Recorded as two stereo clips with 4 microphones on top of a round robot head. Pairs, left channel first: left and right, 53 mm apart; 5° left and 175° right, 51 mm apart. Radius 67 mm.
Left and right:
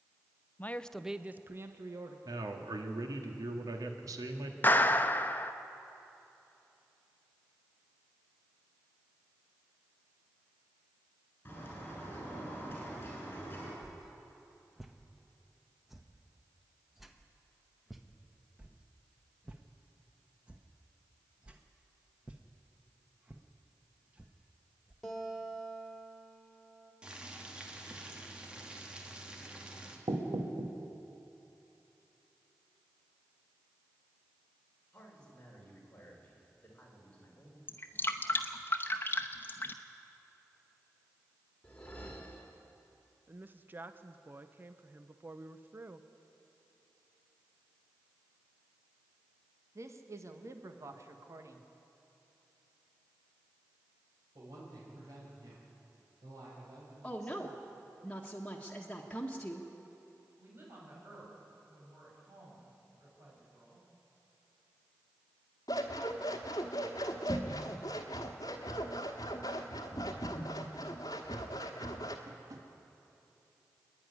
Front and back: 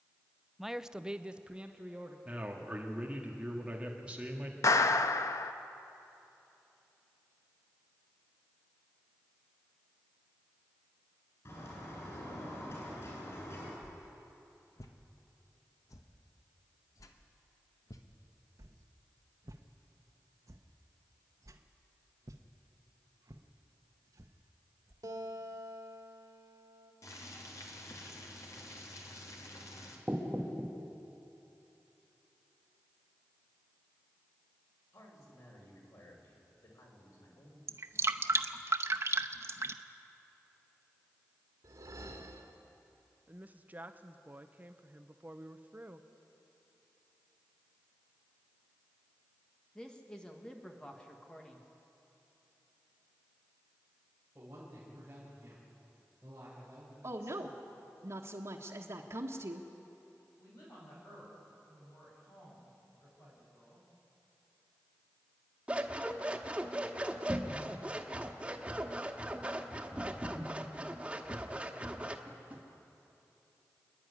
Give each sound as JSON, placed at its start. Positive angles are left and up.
{"t": 0.6, "sound": "a man speaking", "azimuth_deg": 105, "distance_m": 0.8}
{"t": 2.2, "sound": "a man speaking", "azimuth_deg": -100, "distance_m": 2.0}
{"t": 4.6, "sound": "a clap", "azimuth_deg": 35, "distance_m": 0.7}
{"t": 11.4, "sound": "a bird", "azimuth_deg": 35, "distance_m": 8.0}
{"t": 13.8, "sound": "a whoosh", "azimuth_deg": -5, "distance_m": 1.4}
{"t": 18.6, "sound": "a whoosh", "azimuth_deg": -160, "distance_m": 1.0}
{"t": 25.0, "sound": "a guitar", "azimuth_deg": 175, "distance_m": 1.6}
{"t": 27.0, "sound": "boiling", "azimuth_deg": -20, "distance_m": 2.5}
{"t": 30.1, "sound": "knocking", "azimuth_deg": -95, "distance_m": 1.7}
{"t": 34.9, "sound": "a man speaking", "azimuth_deg": 20, "distance_m": 5.5}
{"t": 37.7, "sound": "dripping", "azimuth_deg": 150, "distance_m": 0.8}
{"t": 41.6, "sound": "a whoosh", "azimuth_deg": 170, "distance_m": 1.5}
{"t": 43.3, "sound": "a woman speaking", "azimuth_deg": -130, "distance_m": 0.9}
{"t": 49.8, "sound": "a man speaking", "azimuth_deg": -70, "distance_m": 1.7}
{"t": 54.4, "sound": "a woman speaking", "azimuth_deg": -100, "distance_m": 5.0}
{"t": 57.0, "sound": "a woman speaking", "azimuth_deg": 165, "distance_m": 1.3}
{"t": 60.4, "sound": "a woman speaking", "azimuth_deg": -40, "distance_m": 7.5}
{"t": 65.7, "sound": "scissors", "azimuth_deg": 120, "distance_m": 1.0}
{"t": 72.3, "sound": "tapping", "azimuth_deg": -105, "distance_m": 2.0}